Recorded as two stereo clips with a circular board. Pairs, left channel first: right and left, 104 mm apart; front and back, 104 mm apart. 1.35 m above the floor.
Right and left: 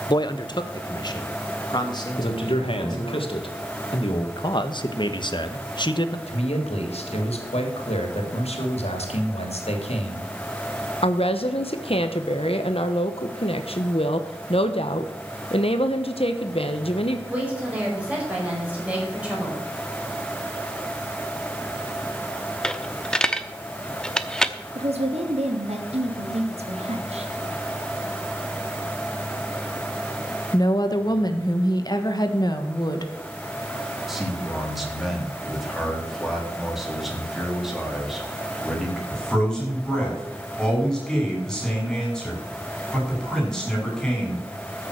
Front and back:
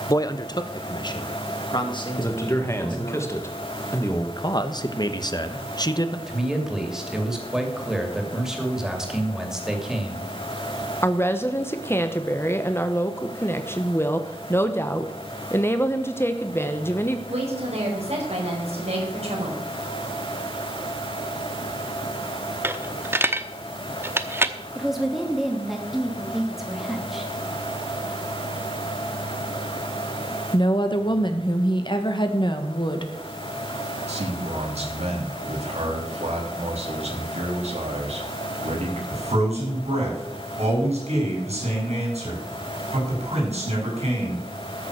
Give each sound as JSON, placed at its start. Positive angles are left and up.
{"t": 0.1, "sound": "a man speaking", "azimuth_deg": -55, "distance_m": 0.7}
{"t": 2.2, "sound": "a man speaking", "azimuth_deg": -65, "distance_m": 2.0}
{"t": 4.4, "sound": "a man speaking", "azimuth_deg": -50, "distance_m": 1.0}
{"t": 6.3, "sound": "a man speaking", "azimuth_deg": -95, "distance_m": 2.5}
{"t": 11.0, "sound": "a woman speaking", "azimuth_deg": -65, "distance_m": 0.8}
{"t": 17.3, "sound": "a woman speaking", "azimuth_deg": 165, "distance_m": 5.5}
{"t": 22.6, "sound": "a dropped coin", "azimuth_deg": -160, "distance_m": 0.9}
{"t": 24.8, "sound": "a woman speaking", "azimuth_deg": 95, "distance_m": 2.5}
{"t": 30.5, "sound": "a woman speaking", "azimuth_deg": -40, "distance_m": 1.5}
{"t": 34.1, "sound": "a man speaking", "azimuth_deg": 180, "distance_m": 3.5}
{"t": 39.1, "sound": "a man speaking", "azimuth_deg": -175, "distance_m": 8.0}